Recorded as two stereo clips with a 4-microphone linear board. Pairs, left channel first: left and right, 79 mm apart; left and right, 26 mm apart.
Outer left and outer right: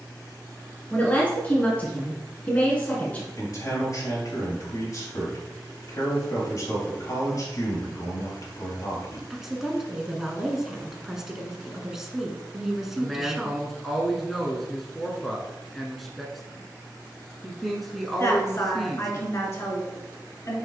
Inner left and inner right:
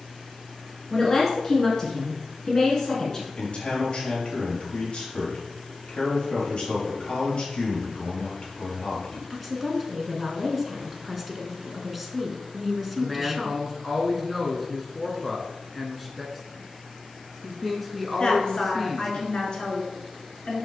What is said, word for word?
When at last they came up to him, he made a second jump. In tam o'shanter and tweed skirt, Carol felt herself a college junior going up to play hockey. Accidentally, the valet's hand pressed against the other's sleeve when he received a, a shot. A man almost always knows his forefather and respects them. He thinks he always that sees... That I cannot tell you.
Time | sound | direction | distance
0.9 | a woman speaking | 20° left (ahead or behind) | 1.4 m
3.4 | a man speaking | 45° left (ahead or behind) | 3 m
9.3 | a woman speaking | 5° right (ahead or behind) | 1.0 m
13.0 | a man speaking | centre (ahead or behind) | 1.1 m
18.2 | a woman speaking | 35° left (ahead or behind) | 1.6 m